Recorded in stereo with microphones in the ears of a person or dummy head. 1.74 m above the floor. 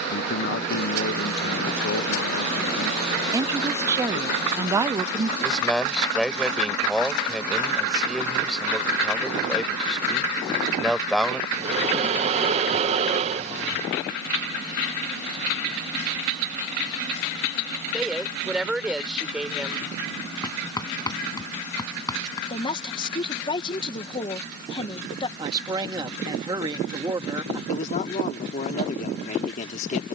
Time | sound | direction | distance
0.1 | a man speaking | 60° left (ahead or behind) | ?
3.3 | a woman speaking | 15° right (ahead or behind) | ?
5.4 | a man speaking | 5° left (ahead or behind) | ?
11.5 | breathing | 35° right (ahead or behind) | ?
17.9 | a woman speaking | centre (ahead or behind) | ?
20.4 | hammering | 20° left (ahead or behind) | ?
22.5 | a woman speaking | 30° left (ahead or behind) | ?
25.4 | a man speaking | 20° right (ahead or behind) | ?
27.7 | a man speaking | 45° left (ahead or behind) | ?